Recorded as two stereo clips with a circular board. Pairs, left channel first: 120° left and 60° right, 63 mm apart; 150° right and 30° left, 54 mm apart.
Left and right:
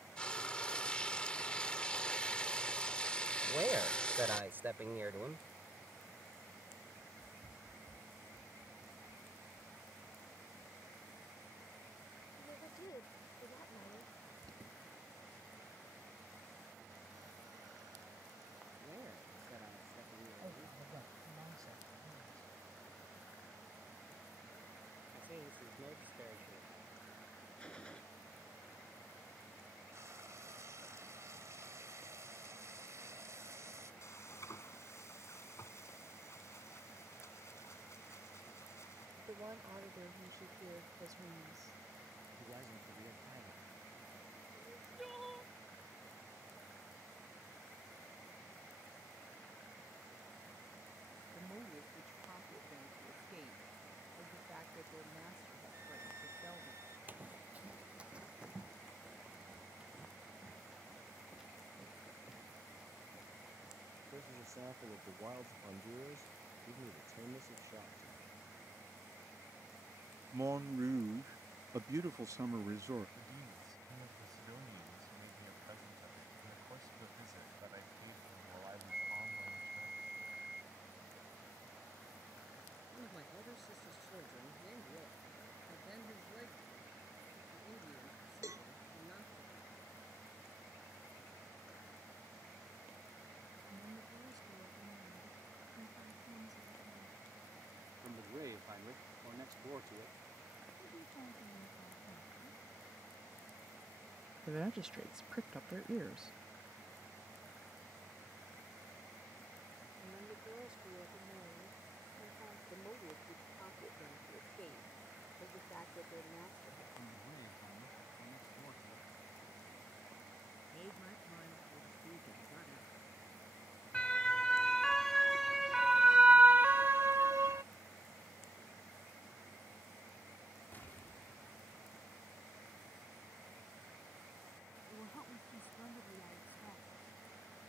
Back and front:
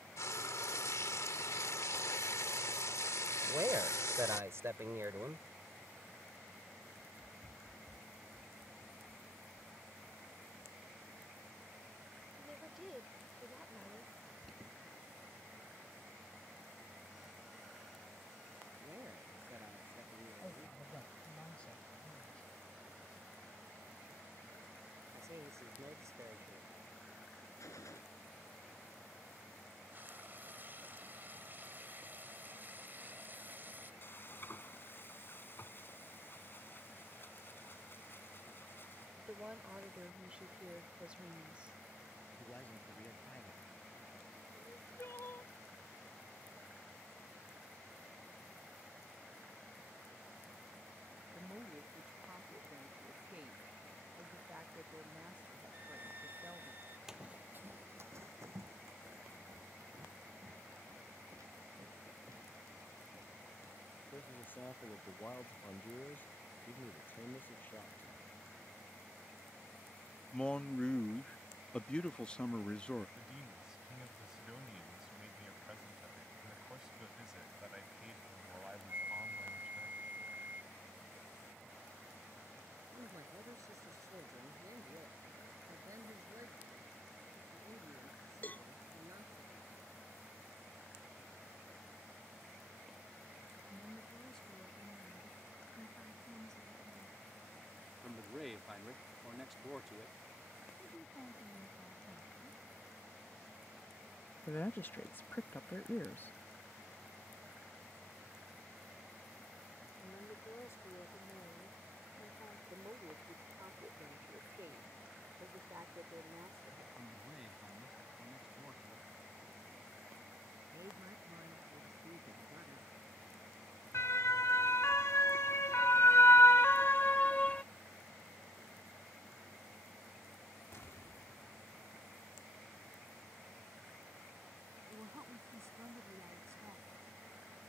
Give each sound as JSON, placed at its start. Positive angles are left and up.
{"t": 0.2, "sound": "frying", "azimuth_deg": -165}
{"t": 3.4, "sound": "a man speaking", "azimuth_deg": 0}
{"t": 7.0, "sound": "running footsteps", "azimuth_deg": -35}
{"t": 12.4, "sound": "a woman speaking", "azimuth_deg": 120}
{"t": 14.4, "sound": "an alarm", "azimuth_deg": -55}
{"t": 18.7, "sound": "a man speaking", "azimuth_deg": -15}
{"t": 20.4, "sound": "a man speaking", "azimuth_deg": -80}
{"t": 25.1, "sound": "a man speaking", "azimuth_deg": 5}
{"t": 27.6, "sound": "a gunshot", "azimuth_deg": -165}
{"t": 29.9, "sound": "frying", "azimuth_deg": -20}
{"t": 34.0, "sound": "frying", "azimuth_deg": 165}
{"t": 39.2, "sound": "a woman speaking", "azimuth_deg": -40}
{"t": 42.4, "sound": "a man speaking", "azimuth_deg": -90}
{"t": 44.5, "sound": "crying", "azimuth_deg": -150}
{"t": 51.3, "sound": "a woman speaking", "azimuth_deg": 5}
{"t": 55.7, "sound": "a violin", "azimuth_deg": -15}
{"t": 57.1, "sound": "running footsteps", "azimuth_deg": -40}
{"t": 64.0, "sound": "a man speaking", "azimuth_deg": -95}
{"t": 70.3, "sound": "a man speaking", "azimuth_deg": -80}
{"t": 73.2, "sound": "a man speaking", "azimuth_deg": -45}
{"t": 78.9, "sound": "a flute", "azimuth_deg": 15}
{"t": 82.9, "sound": "a man speaking", "azimuth_deg": 30}
{"t": 88.4, "sound": "a cowbell", "azimuth_deg": -90}
{"t": 93.7, "sound": "a woman speaking", "azimuth_deg": -70}
{"t": 98.0, "sound": "a man speaking", "azimuth_deg": -60}
{"t": 100.8, "sound": "a woman speaking", "azimuth_deg": 140}
{"t": 104.5, "sound": "a woman speaking", "azimuth_deg": -135}
{"t": 110.0, "sound": "a woman speaking", "azimuth_deg": -130}
{"t": 112.7, "sound": "a woman speaking", "azimuth_deg": 55}
{"t": 117.0, "sound": "a man speaking", "azimuth_deg": 110}
{"t": 120.7, "sound": "a woman speaking", "azimuth_deg": 45}
{"t": 123.9, "sound": "a siren", "azimuth_deg": -170}
{"t": 130.7, "sound": "an explosion", "azimuth_deg": 180}
{"t": 134.9, "sound": "a woman speaking", "azimuth_deg": 60}